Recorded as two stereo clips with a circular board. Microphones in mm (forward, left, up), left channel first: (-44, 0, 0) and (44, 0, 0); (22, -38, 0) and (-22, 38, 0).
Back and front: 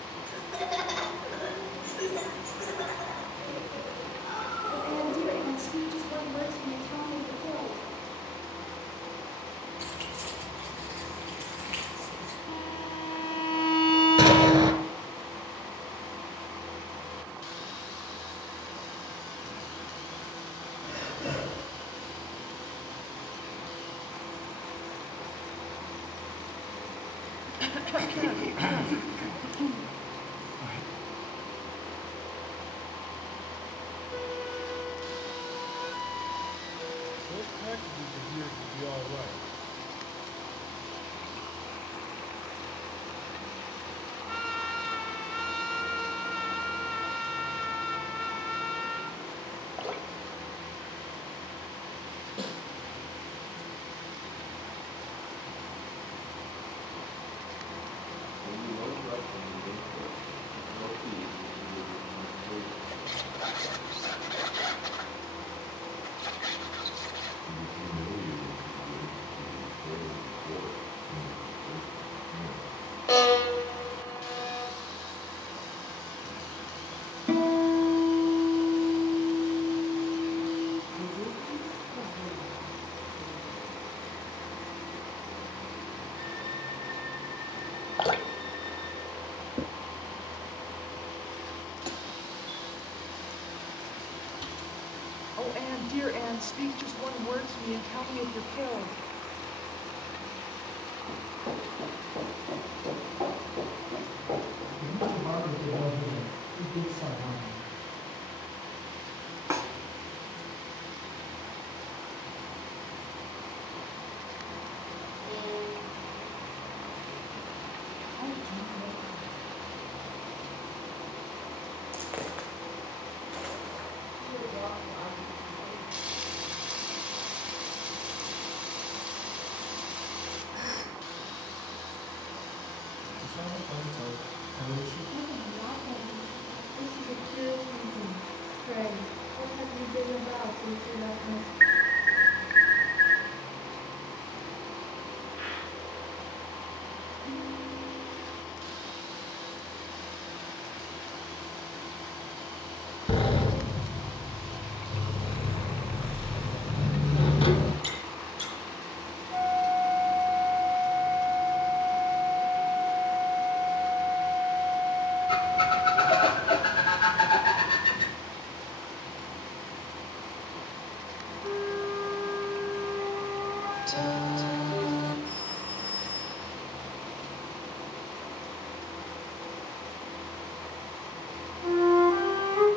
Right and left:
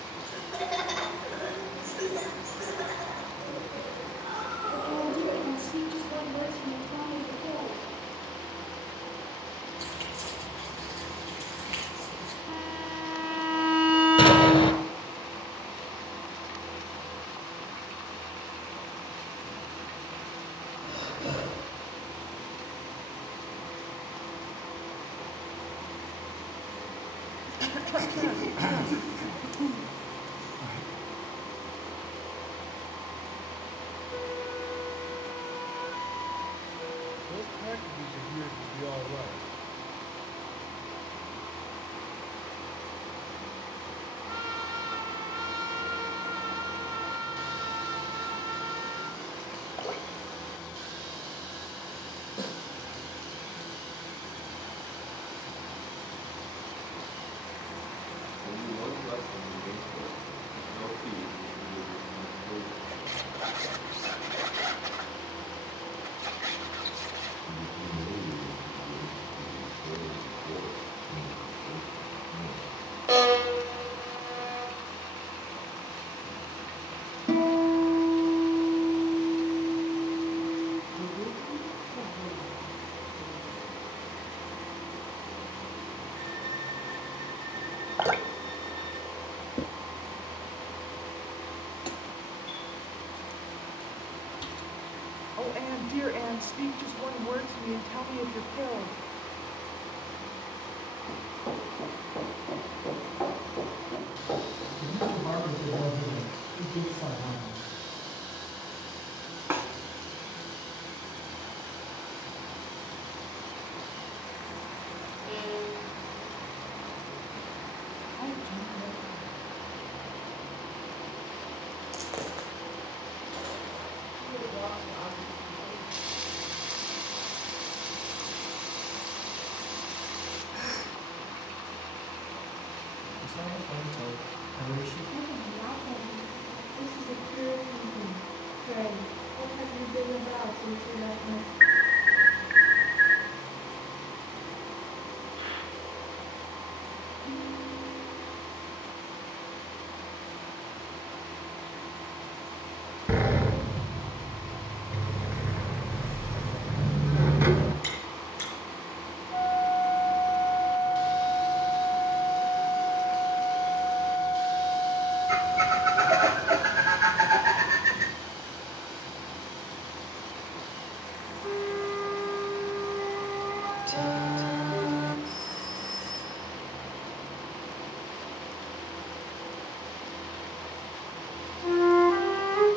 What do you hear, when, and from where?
0.3 s laughter: 35° right, 1.2 m; by 5.7 s 140° left, 3 m
4.7 s a woman speaking: 120° left, 5 m
9.8 s keys jangling: 65° left, 5 m
12.5 s a violin: 165° right, 0.8 m
14.2 s an explosion: 35° right, 1.2 m
20.8 s breathing: 110° left, 5 m
27.5 s throat clearing: 70° left, 0.7 m
34.1 s a flute: 90° right, 0.7 m
37.3 s a man speaking: 65° left, 0.9 m
44.3 s a trumpet: 100° left, 1.5 m
49.8 s dripping: 55° right, 1.2 m
52.4 s a snare drum: 5° right, 2.5 m
58.4 s a man speaking: 30° left, 3.5 m
62.9 s a squeak: 160° left, 0.9 m
67.5 s a man speaking: 80° left, 3.5 m
73.1 s a violin: 155° left, 1.1 m
77.3 s a guitar: 65° left, 1.7 m
80.9 s a woman speaking: 35° left, 6.5 m
86.1 s a violin: 35° left, 6.5 m
88.0 s dripping: straight behind, 0.6 m
89.6 s a crack: 30° right, 0.8 m
95.4 s a woman speaking: 120° left, 0.9 m
101.1 s running footsteps: 30° left, 8 m; by 105.8 s 15° left, 7.5 m
104.8 s a man speaking: straight ahead, 2.5 m
109.5 s a snare drum: 55° left, 1.6 m
115.3 s a violin: 35° left, 2.5 m
118.2 s a woman speaking: 5° left, 2 m
121.9 s footsteps: 65° left, 1.4 m; by 123.9 s 85° left, 4.5 m
124.2 s a woman speaking: 30° left, 8.5 m
125.9 s frying: 60° left, 1.3 m
130.5 s a cough: 30° left, 3.5 m
133.2 s a man speaking: 30° left, 2.5 m
135.1 s a woman speaking: 20° left, 5.5 m
136.8 s a woman speaking: 65° left, 4.5 m
141.6 s an alarm: 150° right, 1.4 m
145.4 s a bird: 110° left, 3 m
147.2 s a ringtone: 35° left, 8.5 m
153.1 s a sliding door: 175° right, 1.0 m
157.8 s chewing: 10° left, 7.5 m
159.3 s a flute: 55° right, 0.9 m
165.3 s a squeak: 175° left, 0.8 m
171.4 s a flute: 50° left, 3 m
173.9 s singing: 175° right, 1.0 m
175.2 s a phone ringing: 75° left, 5.5 m
181.6 s a flute: 15° left, 1.9 m